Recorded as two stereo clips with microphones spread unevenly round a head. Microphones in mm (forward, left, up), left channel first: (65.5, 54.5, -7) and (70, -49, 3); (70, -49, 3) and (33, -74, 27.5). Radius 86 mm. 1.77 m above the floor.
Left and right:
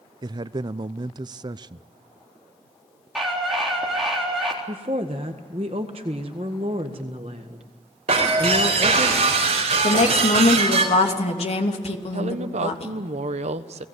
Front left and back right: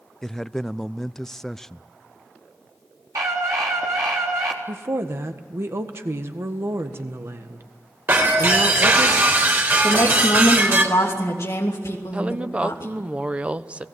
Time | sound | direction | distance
0.2 | a man speaking | 75° right | 0.6 m
3.1 | a scream | 175° right | 3.5 m
4.7 | a woman speaking | 140° right | 1.5 m
8.1 | breaking glass | 125° right | 4.5 m
9.8 | a woman speaking | 80° left | 3 m
12.1 | a woman speaking | 90° right | 1.2 m